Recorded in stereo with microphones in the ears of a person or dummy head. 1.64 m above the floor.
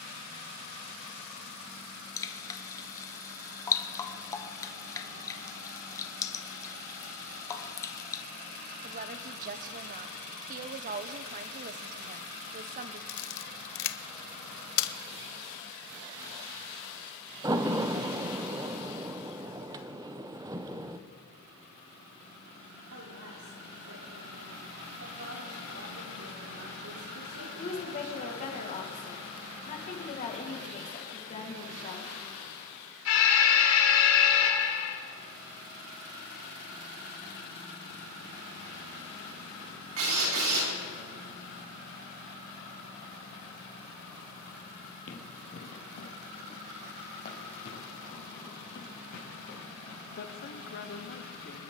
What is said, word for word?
Whether he jested or not, Theo was always inclined to listen to him, with some degree. He was a regular gunner officer, not thinking about anything except his gun and himself.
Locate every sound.
2.2 s dripping: 15° left (ahead or behind), 1.1 m
8.8 s a woman speaking: 40° right (ahead or behind), 0.7 m
13.1 s a camera shutter: 75° left (ahead or behind), 1.0 m
17.4 s a door slam: 15° right (ahead or behind), 0.6 m
22.9 s a woman speaking: 85° right, 3.5 m
27.6 s a woman speaking: 35° left (ahead or behind), 2.0 m
33.0 s an alarm: 70° left (ahead or behind), 3.5 m
40.0 s a drill: 80° right, 3.5 m
45.1 s running footsteps: 45° left (ahead or behind), 2.5 m
50.1 s a woman speaking: 50° left (ahead or behind), 1.2 m